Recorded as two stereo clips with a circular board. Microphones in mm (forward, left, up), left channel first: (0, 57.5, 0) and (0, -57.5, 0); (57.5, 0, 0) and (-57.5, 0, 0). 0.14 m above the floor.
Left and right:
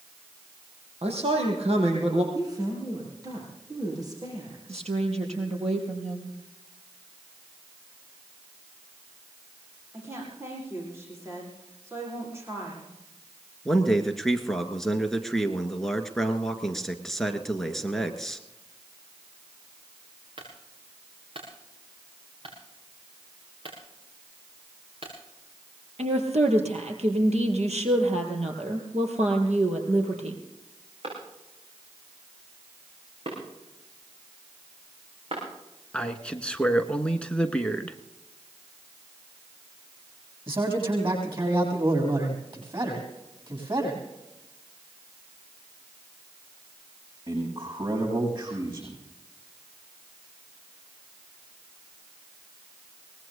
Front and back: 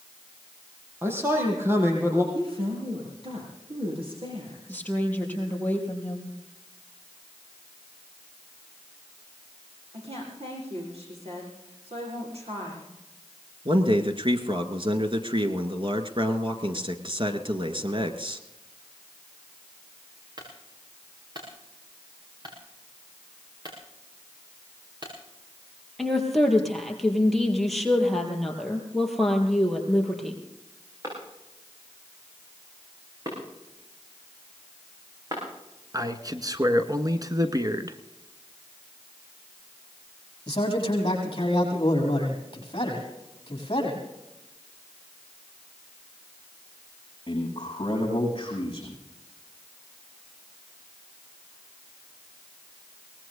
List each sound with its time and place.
1.0 s a man speaking: 115° right, 5 m
2.3 s a woman speaking: 145° right, 6 m
4.7 s a woman speaking: 75° right, 4 m
9.9 s a woman speaking: 155° right, 8 m
13.7 s a man speaking: 175° left, 1.6 m
20.4 s a clunk: 130° right, 5.5 m
26.0 s a woman speaking: 90° right, 3.5 m
31.0 s a clap: 125° right, 8.5 m
35.9 s a man speaking: 165° left, 1.3 m
40.5 s a man speaking: 45° right, 7 m
47.3 s a man speaking: 45° right, 7.5 m